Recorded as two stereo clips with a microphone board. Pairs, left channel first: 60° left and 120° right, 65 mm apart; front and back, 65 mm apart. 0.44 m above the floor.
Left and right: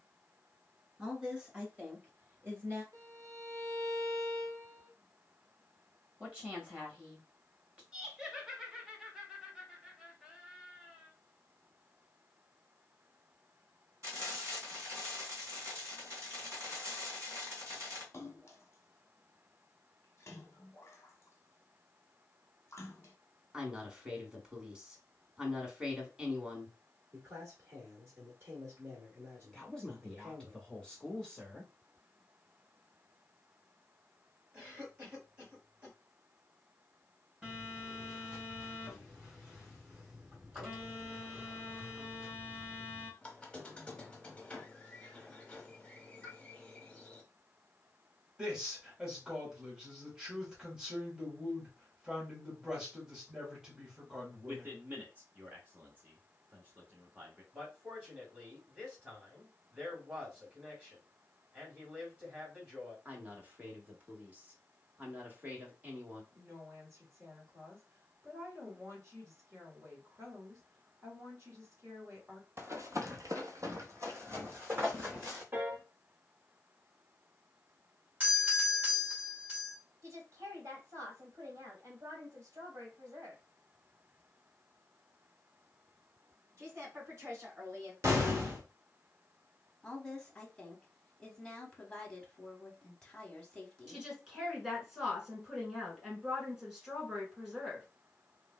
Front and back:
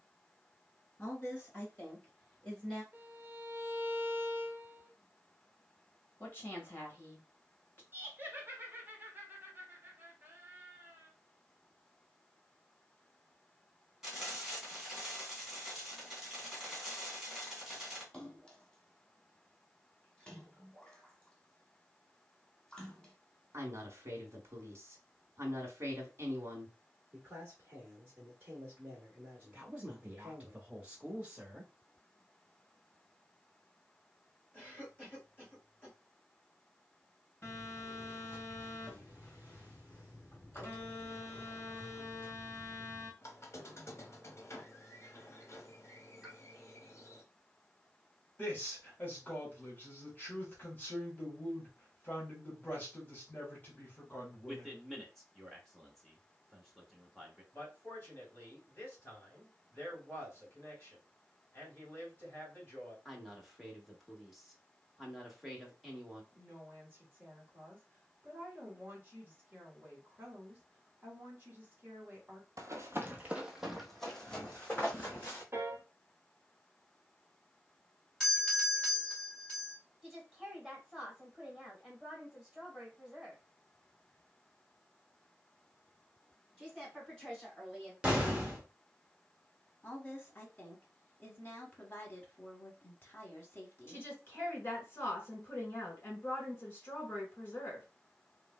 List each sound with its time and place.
1.0 s a woman speaking: 50° right, 2 m; by 2.8 s 80° right, 2 m
2.9 s a violin: 125° right, 0.7 m
6.2 s a woman speaking: 60° right, 1.8 m
7.9 s laughter: 170° left, 1.0 m
14.0 s frying: 95° right, 2 m
18.1 s a splash: 70° left, 1.0 m
23.5 s a woman speaking: 170° left, 1.2 m
27.1 s a man speaking: 130° right, 1.3 m
29.5 s a woman speaking: 135° left, 1.2 m
34.5 s a cough: 60° right, 2.5 m
37.4 s a phone buzzing: 55° right, 2.5 m
43.2 s a squeak: 10° right, 0.8 m
46.2 s a pop: 95° right, 1.3 m
48.4 s a man speaking: 45° right, 1.4 m
54.5 s a man speaking: 90° right, 1.3 m
57.5 s a man speaking: 60° right, 2.5 m
63.0 s a woman speaking: 95° right, 1.0 m
66.3 s a woman speaking: 120° right, 1.7 m
72.6 s running footsteps: 160° right, 0.7 m; by 75.4 s 65° right, 1.8 m
75.5 s a piano: 155° right, 0.9 m
78.2 s a doorbell: 75° right, 1.8 m
80.0 s a woman speaking: 90° right, 1.9 m
86.6 s a woman speaking: 80° right, 1.9 m
88.0 s an explosion: 110° right, 1.3 m
89.8 s a woman speaking: 10° right, 1.1 m
93.9 s a woman speaking: 45° right, 1.9 m